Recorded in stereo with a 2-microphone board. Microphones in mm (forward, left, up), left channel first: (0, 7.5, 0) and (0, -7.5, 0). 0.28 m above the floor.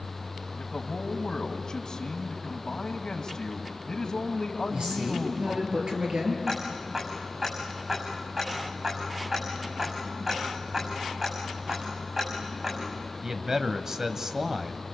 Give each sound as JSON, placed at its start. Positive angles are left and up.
{"t": 0.6, "sound": "a man speaking", "side_deg": 50, "distance_m": 2.0}
{"t": 4.7, "sound": "a woman speaking", "side_deg": -75, "distance_m": 6.0}
{"t": 6.5, "sound": "ticking", "side_deg": -25, "distance_m": 6.0}
{"t": 13.2, "sound": "a man speaking", "side_deg": -35, "distance_m": 1.4}